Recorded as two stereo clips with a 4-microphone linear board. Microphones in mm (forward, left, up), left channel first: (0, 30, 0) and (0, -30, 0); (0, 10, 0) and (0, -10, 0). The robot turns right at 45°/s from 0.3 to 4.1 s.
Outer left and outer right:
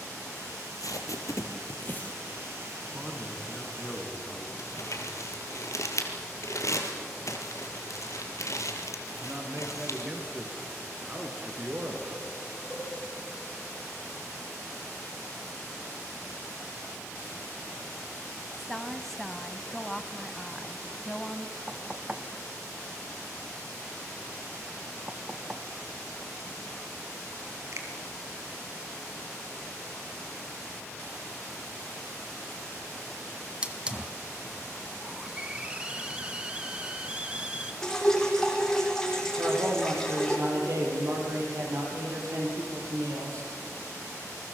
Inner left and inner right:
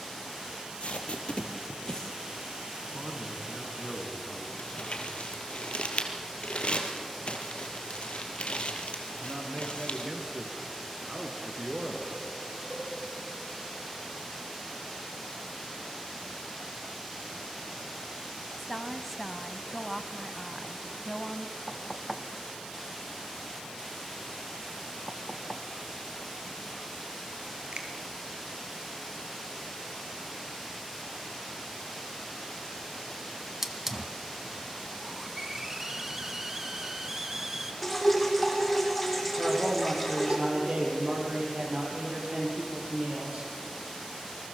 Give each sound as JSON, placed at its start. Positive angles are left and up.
{"t": 0.5, "sound": "tape being pulled", "side_deg": 75, "distance_m": 2.5}
{"t": 2.8, "sound": "a man speaking", "azimuth_deg": -5, "distance_m": 3.0}
{"t": 4.6, "sound": "crumpling", "side_deg": 60, "distance_m": 2.5}
{"t": 9.1, "sound": "a man speaking", "side_deg": -25, "distance_m": 3.0}
{"t": 12.7, "sound": "a cowbell", "side_deg": -15, "distance_m": 2.5}
{"t": 18.6, "sound": "a woman speaking", "side_deg": 5, "distance_m": 1.0}
{"t": 21.7, "sound": "knocking", "side_deg": -20, "distance_m": 0.8}
{"t": 27.7, "sound": "a finger snap", "side_deg": -55, "distance_m": 3.0}
{"t": 33.6, "sound": "a hiss", "side_deg": -20, "distance_m": 1.4}
{"t": 37.8, "sound": "dripping", "side_deg": 10, "distance_m": 3.0}
{"t": 39.4, "sound": "a man speaking", "side_deg": -65, "distance_m": 6.0}